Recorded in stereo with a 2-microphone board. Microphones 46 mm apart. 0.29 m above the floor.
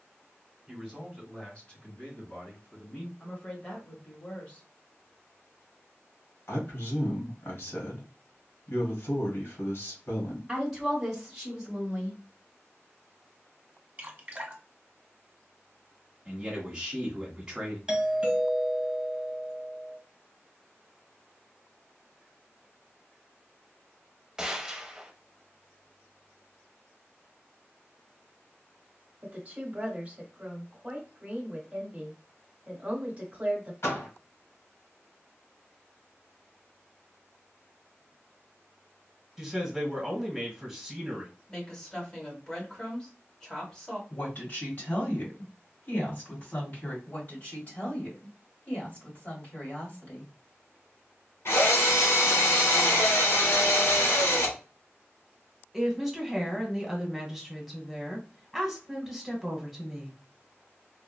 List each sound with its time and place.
0.7 s a man speaking: centre (ahead or behind), 1.4 m; by 3.1 s 50° left (ahead or behind), 2 m
3.2 s a woman speaking: 25° left (ahead or behind), 1.0 m
6.5 s a man speaking: 55° left (ahead or behind), 1.7 m
10.5 s a woman speaking: 10° right (ahead or behind), 1.2 m
14.0 s dripping: 35° right (ahead or behind), 1.0 m
16.2 s a man speaking: 15° right (ahead or behind), 1.1 m
17.9 s a doorbell: 15° right (ahead or behind), 1.4 m
24.4 s a gunshot: 15° right (ahead or behind), 0.5 m
29.2 s a woman speaking: 25° right (ahead or behind), 1.1 m
33.8 s a door slam: 60° left (ahead or behind), 1.5 m
39.4 s a man speaking: 10° right (ahead or behind), 1.3 m
41.5 s a woman speaking: 15° left (ahead or behind), 1.5 m
44.1 s a woman speaking: 40° left (ahead or behind), 2.0 m
47.0 s a woman speaking: 35° left (ahead or behind), 1.9 m
51.5 s a drill: 65° left (ahead or behind), 1.2 m
55.7 s a woman speaking: 5° right (ahead or behind), 1.2 m